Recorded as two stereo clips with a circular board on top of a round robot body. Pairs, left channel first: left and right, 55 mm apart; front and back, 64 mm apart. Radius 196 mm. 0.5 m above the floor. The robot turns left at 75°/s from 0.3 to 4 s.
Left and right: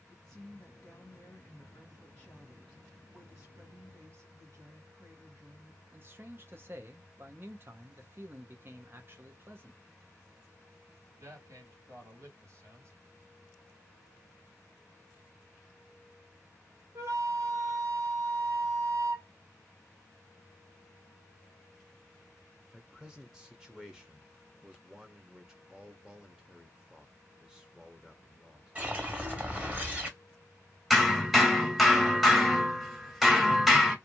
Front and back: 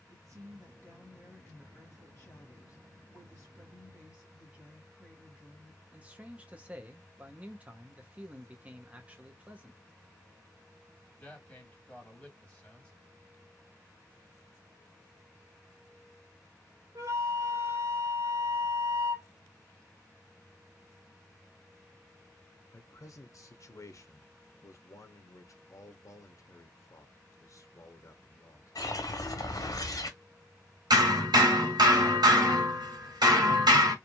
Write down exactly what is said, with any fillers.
It seemed that down there in the earth-lit shadows, where the spreading base of the giant crater joined. And strange to say, by noontime the feeling became actually pleasant. Jack ain't got a lick of sense. My present situation was one in which all voluntary thought was swallowed up in lost.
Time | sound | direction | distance
0.1 | a woman speaking | 175° left | 1.7 m
5.9 | a man speaking | 120° right | 0.8 m
11.2 | a man speaking | 75° right | 2 m
16.9 | a flute | 130° right | 0.7 m
22.7 | a man speaking | 15° right | 0.9 m
28.8 | a whoosh | 25° right | 1.5 m
30.9 | hammering | 175° right | 1.2 m